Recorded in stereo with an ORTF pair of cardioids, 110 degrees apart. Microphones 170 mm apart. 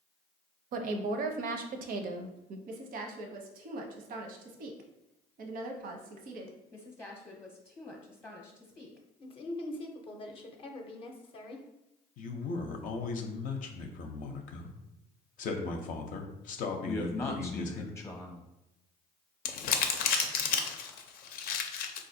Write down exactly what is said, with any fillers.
Put a border of mashed potato. Missus Dashwood was too much astonished to speak. And another pause succeeded. Missus Dashwood was too much astonished to speak. It's inconceivable that it should ever be necessary. You were always a matchmaker, Monica, said my father, stopping. You have not seen him, John.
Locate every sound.
0.7 s a woman speaking: 60° right, 0.6 m
2.7 s a woman speaking: 60° right, 0.7 m
6.7 s a woman speaking: 10° left, 0.7 m
9.2 s a woman speaking: 35° left, 0.6 m
12.2 s a man speaking: 55° left, 0.5 m
16.8 s a man speaking: 15° left, 0.7 m
19.4 s crumpling: 65° left, 0.5 m